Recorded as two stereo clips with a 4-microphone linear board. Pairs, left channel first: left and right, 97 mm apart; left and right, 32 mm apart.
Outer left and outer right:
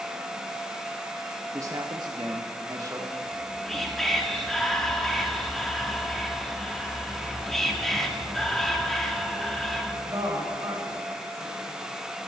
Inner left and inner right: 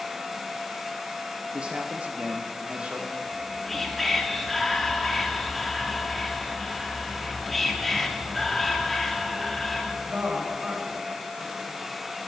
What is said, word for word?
This happens again as well. Remember, remember, remember. Oh.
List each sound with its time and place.
1.5 s a man speaking: 30° right (ahead or behind), 0.9 m; by 3.1 s 35° right (ahead or behind), 2 m
3.2 s whispering: 5° left (ahead or behind), 2 m
10.0 s a woman speaking: 35° right (ahead or behind), 4 m